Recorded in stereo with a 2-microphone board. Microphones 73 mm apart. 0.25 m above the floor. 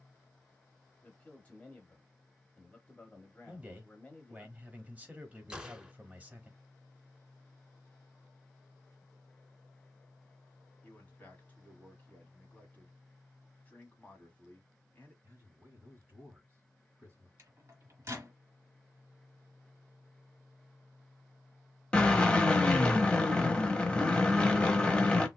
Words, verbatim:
It appealed to many of them, and looked about on the ground. One day, where many of when, having considerably recovered from my second, he went back to the work he had neglected, drank moderately, and entered away those doors. Christmas.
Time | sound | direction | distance
1.0 | a man speaking | 20° left (ahead or behind) | 0.9 m
3.5 | a man speaking | 20° right (ahead or behind) | 1.0 m
5.5 | a gunshot | 10° right (ahead or behind) | 0.5 m
10.8 | a man speaking | 20° left (ahead or behind) | 1.4 m
15.2 | a man speaking | 25° right (ahead or behind) | 2 m
17.4 | a microwave | 40° right (ahead or behind) | 1.0 m
21.9 | a drill | 15° left (ahead or behind) | 0.8 m